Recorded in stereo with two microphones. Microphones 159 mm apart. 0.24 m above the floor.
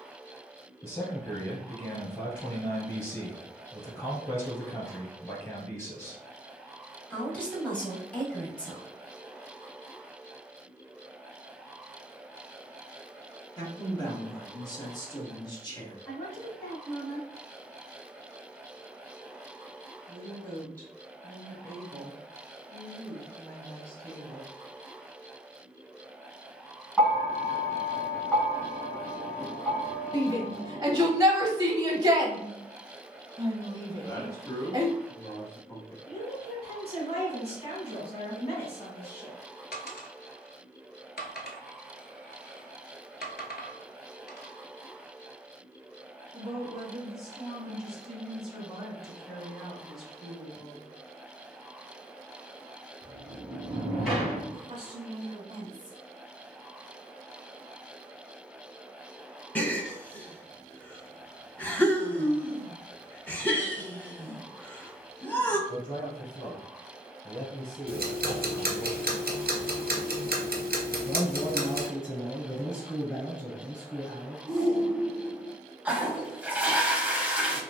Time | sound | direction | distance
0.8 | a man speaking | 15° left (ahead or behind) | 1.7 m
7.1 | a woman speaking | 10° left (ahead or behind) | 1.0 m
13.6 | a man speaking | 25° left (ahead or behind) | 1.0 m
16.1 | a woman speaking | 30° left (ahead or behind) | 1.9 m
20.1 | a woman speaking | 10° left (ahead or behind) | 1.6 m
27.0 | a bell | 5° left (ahead or behind) | 1.0 m
30.1 | a shout | 25° right (ahead or behind) | 1.0 m
33.9 | a man speaking | 25° left (ahead or behind) | 1.5 m
36.0 | a woman speaking | 40° left (ahead or behind) | 1.9 m
39.7 | a dropped coin | 85° left | 0.8 m
46.3 | a woman speaking | 5° right (ahead or behind) | 1.3 m
53.0 | a sliding door | centre (ahead or behind) | 1.6 m
54.5 | a woman speaking | 30° right (ahead or behind) | 1.7 m
59.5 | a gasp | 10° left (ahead or behind) | 0.5 m
65.7 | a man speaking | 15° left (ahead or behind) | 1.7 m
67.9 | ticking | 85° right | 1.1 m
70.9 | a man speaking | 20° left (ahead or behind) | 1.7 m
74.5 | a shout | centre (ahead or behind) | 1.8 m
75.8 | a toilet flushing | 10° right (ahead or behind) | 0.6 m